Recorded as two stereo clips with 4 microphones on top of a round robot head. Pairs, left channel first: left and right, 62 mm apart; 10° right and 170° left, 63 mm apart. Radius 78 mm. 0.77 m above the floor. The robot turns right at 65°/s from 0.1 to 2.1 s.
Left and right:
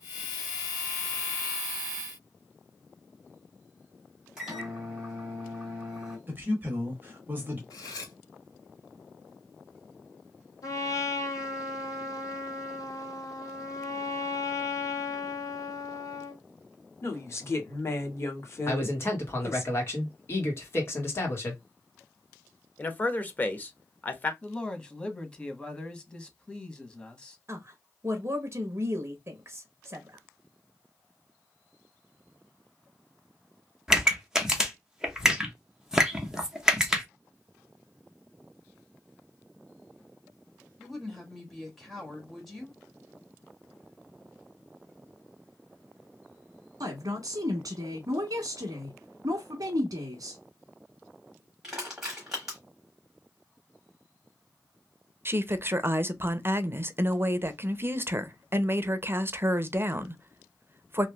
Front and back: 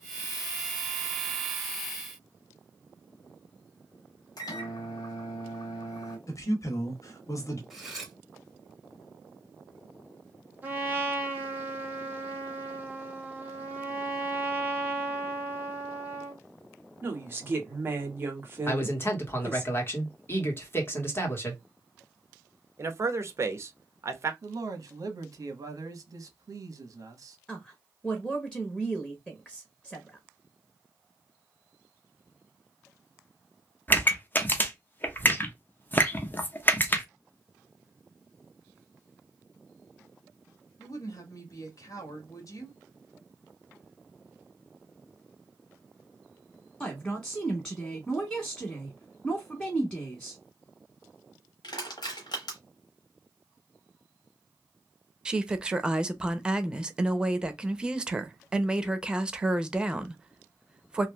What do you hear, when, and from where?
4.4 s a microwave: 10° right, 1.4 m
6.3 s a man speaking: 35° right, 1.2 m
7.7 s cutlery clinking: 85° left, 2.0 m
10.6 s a trumpet: 110° left, 1.2 m
17.0 s a woman speaking: 125° left, 1.5 m
18.7 s a man speaking: 45° left, 1.4 m
22.8 s a man speaking: 145° left, 1.0 m
24.4 s a man speaking: 160° left, 1.1 m
27.5 s a woman speaking: 75° right, 0.9 m
33.9 s a pop: 20° right, 0.9 m
40.8 s a woman speaking: 5° left, 1.6 m
46.8 s a woman speaking: 80° right, 1.1 m
51.6 s crushing: 5° right, 0.9 m
55.2 s a woman speaking: 115° right, 0.6 m